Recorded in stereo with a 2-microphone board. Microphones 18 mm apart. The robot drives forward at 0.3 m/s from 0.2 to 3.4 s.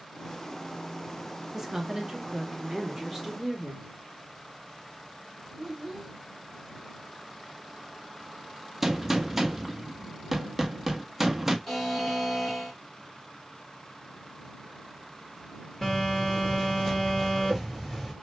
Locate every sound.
1.5 s a woman speaking: 20° right (ahead or behind), 1.1 m; by 3.9 s 15° right (ahead or behind), 1.4 m
5.6 s a child speaking: 10° left (ahead or behind), 1.2 m
8.8 s a gunshot: 15° right (ahead or behind), 0.8 m
11.7 s a buzzer: 10° left (ahead or behind), 1.1 m
15.8 s a phone buzzing: 10° left (ahead or behind), 4.5 m